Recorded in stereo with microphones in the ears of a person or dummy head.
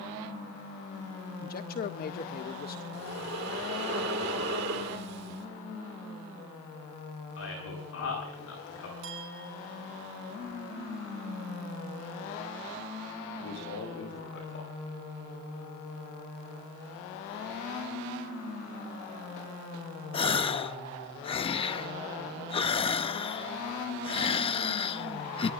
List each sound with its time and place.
1.4 s a man speaking: 60° left (ahead or behind), 0.7 m
2.9 s breathing: 55° right (ahead or behind), 2 m
7.4 s a man speaking: 70° left (ahead or behind), 9.5 m
9.0 s a clink: 80° right, 4 m
13.3 s a man speaking: 55° left (ahead or behind), 8 m
20.1 s a gasp: 35° left (ahead or behind), 0.6 m